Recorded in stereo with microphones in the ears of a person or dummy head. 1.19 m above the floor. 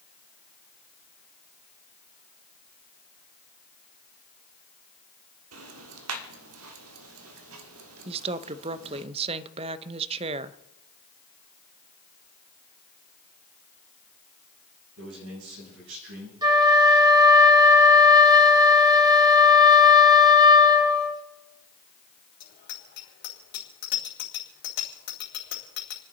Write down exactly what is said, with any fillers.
He stopped abruptly and sank back in his chair. There was an instant of extreme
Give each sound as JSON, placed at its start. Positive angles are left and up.
{"t": 5.5, "sound": "ticking", "side_deg": -80, "distance_m": 1.8}
{"t": 8.1, "sound": "a woman speaking", "side_deg": -30, "distance_m": 0.8}
{"t": 15.0, "sound": "a man speaking", "side_deg": -80, "distance_m": 7.5}
{"t": 16.4, "sound": "a flute", "side_deg": -20, "distance_m": 2.5}
{"t": 22.4, "sound": "a bicycle bell", "side_deg": 60, "distance_m": 3.5}